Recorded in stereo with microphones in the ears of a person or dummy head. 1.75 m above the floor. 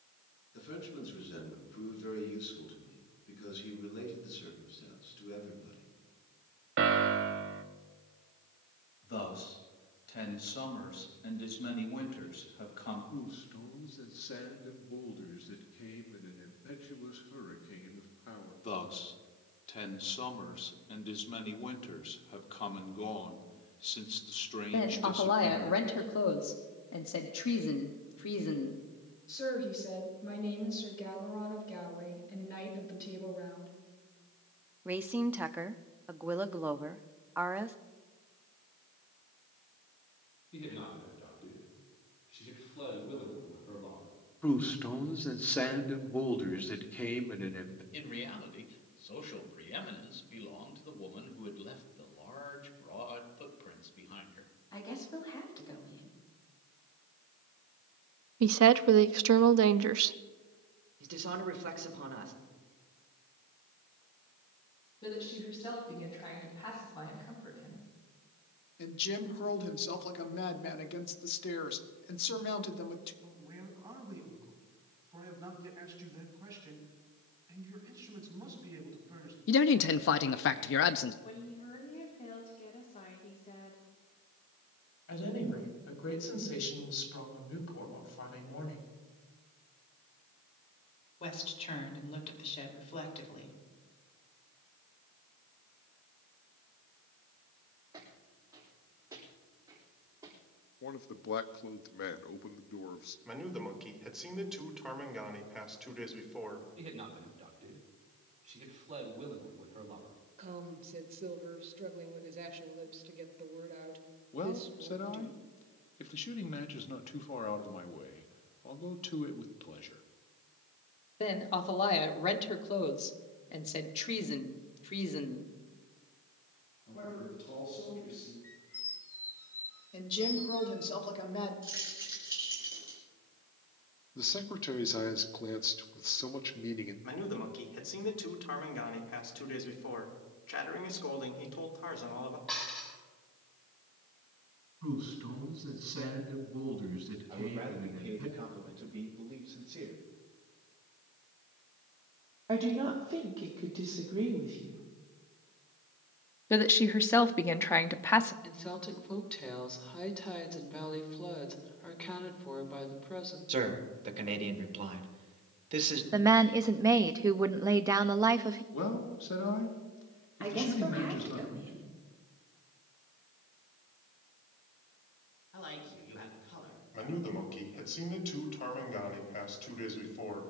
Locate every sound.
0.5 s a man speaking: 65° left (ahead or behind), 5.5 m
6.8 s a piano: 70° right (ahead or behind), 1.0 m
9.0 s a man speaking: 55° left (ahead or behind), 3 m
13.1 s a man speaking: 70° left (ahead or behind), 1.5 m
18.6 s a man speaking: 35° left (ahead or behind), 1.7 m
24.7 s a woman speaking: 80° left, 1.0 m
29.3 s a woman speaking: 15° left (ahead or behind), 8 m
34.9 s a woman speaking: 5° right (ahead or behind), 0.6 m
40.5 s a man speaking: 35° left (ahead or behind), 5 m
44.4 s a man speaking: 15° left (ahead or behind), 1.4 m
47.9 s a man speaking: 40° left (ahead or behind), 2 m
54.7 s a woman speaking: 20° left (ahead or behind), 4 m
58.4 s a woman speaking: 70° right (ahead or behind), 0.5 m
61.0 s a man speaking: 70° right (ahead or behind), 2 m
65.0 s a woman speaking: 25° left (ahead or behind), 5.5 m
68.8 s a woman speaking: 55° left (ahead or behind), 1.4 m
73.2 s a man speaking: 25° right (ahead or behind), 5.5 m
79.5 s a man speaking: 60° left (ahead or behind), 0.6 m
81.2 s a woman speaking: 45° left (ahead or behind), 1.9 m
85.1 s a woman speaking: 75° left (ahead or behind), 4.5 m
91.2 s a woman speaking: 35° left (ahead or behind), 3.5 m
97.9 s footsteps: 20° right (ahead or behind), 3.5 m; by 100.4 s 15° right (ahead or behind), 4.5 m
100.8 s a man speaking: 60° left (ahead or behind), 0.8 m
103.2 s a man speaking: 10° right (ahead or behind), 2.5 m
106.8 s a man speaking: 30° right (ahead or behind), 4 m
110.4 s a woman speaking: 50° right (ahead or behind), 2 m
114.3 s a man speaking: 35° left (ahead or behind), 1.2 m
121.2 s a woman speaking: 35° left (ahead or behind), 1.3 m
126.9 s a man speaking: 45° left (ahead or behind), 5.5 m
128.4 s a squeak: 15° left (ahead or behind), 1.3 m
129.9 s a woman speaking: 30° left (ahead or behind), 2.5 m
131.6 s keys jangling: 15° right (ahead or behind), 3.5 m
134.2 s a man speaking: 15° left (ahead or behind), 1.1 m
137.0 s a man speaking: 75° left (ahead or behind), 2 m
142.5 s dishes clattering: centre (ahead or behind), 7.5 m
144.8 s a man speaking: 85° right, 6.5 m
147.3 s a man speaking: 30° right (ahead or behind), 2.5 m
152.5 s a woman speaking: 25° right (ahead or behind), 1.7 m
156.5 s a woman speaking: 10° left (ahead or behind), 0.7 m
158.4 s a woman speaking: 5° left (ahead or behind), 2 m
163.5 s a man speaking: 40° right (ahead or behind), 1.8 m
166.1 s a woman speaking: 10° right (ahead or behind), 0.6 m
168.7 s a man speaking: 70° left (ahead or behind), 1.7 m
170.4 s a woman speaking: 10° right (ahead or behind), 3 m
175.5 s a man speaking: 80° left, 5.5 m
176.9 s a man speaking: 40° left (ahead or behind), 4 m